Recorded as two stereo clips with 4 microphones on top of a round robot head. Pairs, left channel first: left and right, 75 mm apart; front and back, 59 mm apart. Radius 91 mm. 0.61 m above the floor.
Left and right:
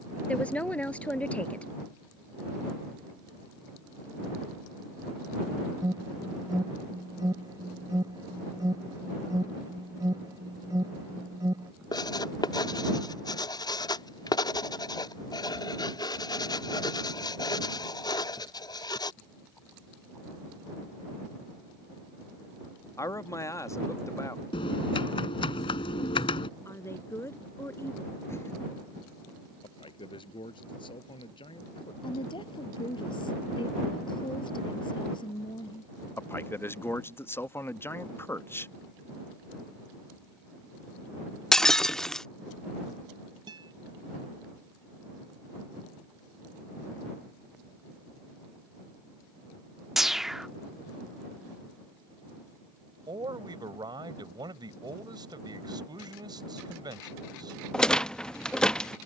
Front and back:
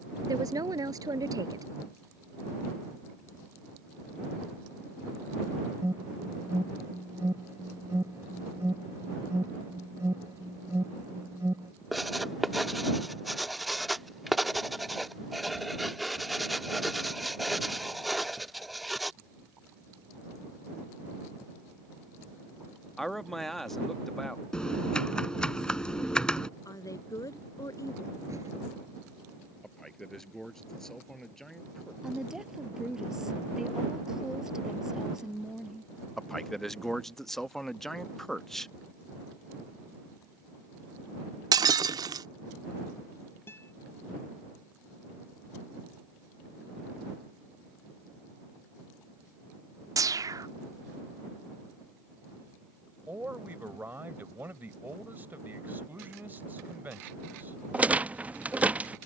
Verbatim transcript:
There was no one else to undertake it. I rubbed my eyes and looked about. Are they good or evil? A pike that has gorged itself on a giant foot. On the death of Brutus, they all clothed themselves in mourning. A pike that has gorged itself on a giant perch. Or we've arrived at one of the oldest of the exclusionists' conventions.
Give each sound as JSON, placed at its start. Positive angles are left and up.
{"t": 0.3, "sound": "a woman speaking", "azimuth_deg": 165}
{"t": 5.8, "sound": "an alarm", "azimuth_deg": -130}
{"t": 11.9, "sound": "writing", "azimuth_deg": 90}
{"t": 23.0, "sound": "a man speaking", "azimuth_deg": 85}
{"t": 24.5, "sound": "typing on a keyboard", "azimuth_deg": 75}
{"t": 26.6, "sound": "a woman speaking", "azimuth_deg": 30}
{"t": 28.3, "sound": "typing on a keyboard", "azimuth_deg": 145}
{"t": 29.6, "sound": "a man speaking", "azimuth_deg": 85}
{"t": 32.0, "sound": "a woman speaking", "azimuth_deg": 100}
{"t": 36.2, "sound": "a man speaking", "azimuth_deg": 80}
{"t": 41.5, "sound": "breaking glass", "azimuth_deg": 175}
{"t": 43.5, "sound": "a guitar", "azimuth_deg": -60}
{"t": 50.0, "sound": "a whoosh", "azimuth_deg": -175}
{"t": 53.1, "sound": "a man speaking", "azimuth_deg": -115}
{"t": 57.7, "sound": "a rattle", "azimuth_deg": 155}